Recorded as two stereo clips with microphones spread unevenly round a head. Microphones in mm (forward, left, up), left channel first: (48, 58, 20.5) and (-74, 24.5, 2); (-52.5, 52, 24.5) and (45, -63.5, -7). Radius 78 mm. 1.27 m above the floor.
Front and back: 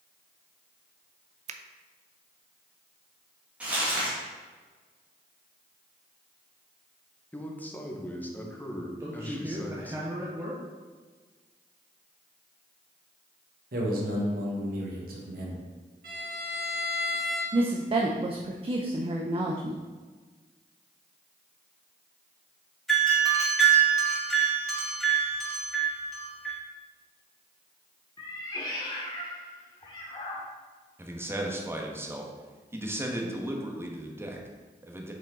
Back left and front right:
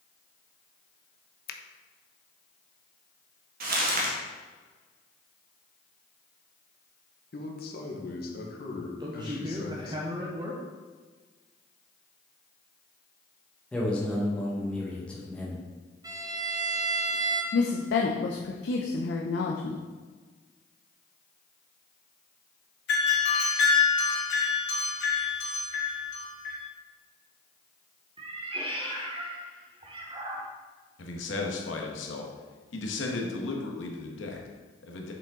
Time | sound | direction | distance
1.5 | a finger snap | 160° left | 0.6 m
3.6 | crumpling | 80° right | 1.7 m
7.3 | a man speaking | 95° left | 1.4 m
9.0 | a man speaking | 100° right | 0.9 m
13.7 | a man speaking | 145° right | 1.4 m
16.0 | a violin | 120° right | 1.8 m
17.5 | a woman speaking | 150° left | 0.7 m
22.9 | a doorbell | 105° left | 3 m
28.2 | a cat meowing | 5° left | 1.0 m
31.0 | a man speaking | 125° left | 1.4 m